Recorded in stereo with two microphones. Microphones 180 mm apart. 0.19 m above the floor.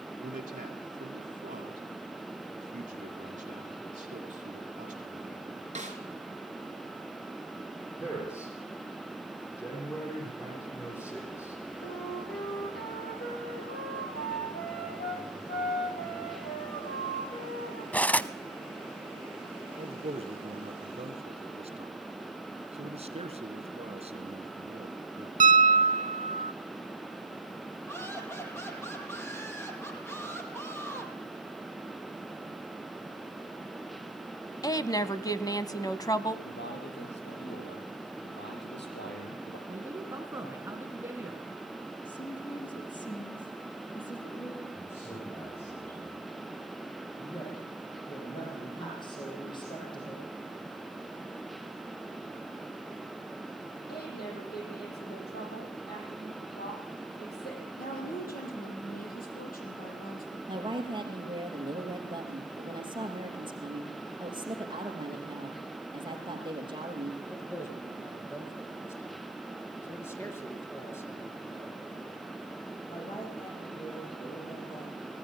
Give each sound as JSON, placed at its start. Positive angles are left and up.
{"t": 0.2, "sound": "a man speaking", "side_deg": -45, "distance_m": 2.5}
{"t": 5.8, "sound": "a snare drum", "side_deg": -40, "distance_m": 2.5}
{"t": 8.0, "sound": "a man speaking", "side_deg": 15, "distance_m": 7.5}
{"t": 11.8, "sound": "a flute", "side_deg": 70, "distance_m": 9.5}
{"t": 17.9, "sound": "cutlery clinking", "side_deg": 10, "distance_m": 0.6}
{"t": 19.8, "sound": "a man speaking", "side_deg": -35, "distance_m": 1.7}
{"t": 25.4, "sound": "a piano", "side_deg": -45, "distance_m": 0.9}
{"t": 27.9, "sound": "laughter", "side_deg": 15, "distance_m": 5.0}
{"t": 34.6, "sound": "a woman speaking", "side_deg": 20, "distance_m": 1.0}
{"t": 36.5, "sound": "a man speaking", "side_deg": 80, "distance_m": 6.0}
{"t": 39.7, "sound": "a man speaking", "side_deg": -15, "distance_m": 1.6}
{"t": 42.0, "sound": "a woman speaking", "side_deg": 25, "distance_m": 6.0}
{"t": 44.7, "sound": "a man speaking", "side_deg": 10, "distance_m": 9.5}
{"t": 47.2, "sound": "a woman speaking", "side_deg": 25, "distance_m": 6.0}
{"t": 53.9, "sound": "a woman speaking", "side_deg": 65, "distance_m": 8.5}
{"t": 57.8, "sound": "a woman speaking", "side_deg": 55, "distance_m": 6.5}
{"t": 60.5, "sound": "a woman speaking", "side_deg": -25, "distance_m": 4.0}
{"t": 67.3, "sound": "a man speaking", "side_deg": 15, "distance_m": 3.5}
{"t": 72.9, "sound": "a woman speaking", "side_deg": 30, "distance_m": 9.5}